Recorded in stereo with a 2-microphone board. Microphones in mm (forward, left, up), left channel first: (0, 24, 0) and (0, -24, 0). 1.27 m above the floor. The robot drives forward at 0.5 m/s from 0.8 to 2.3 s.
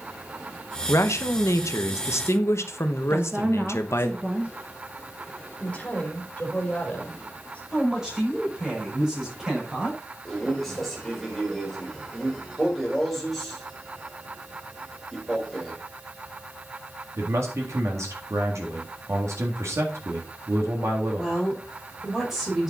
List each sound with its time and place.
0.9 s a man speaking: 70° left (ahead or behind), 1.0 m
3.1 s a woman speaking: 25° right (ahead or behind), 1.1 m
5.6 s a woman speaking: 25° left (ahead or behind), 3.5 m
7.7 s a man speaking: 15° right (ahead or behind), 6 m
10.2 s a man speaking: 5° left (ahead or behind), 4.5 m
17.2 s a man speaking: 85° right, 1.9 m
21.1 s a woman speaking: 10° right (ahead or behind), 6 m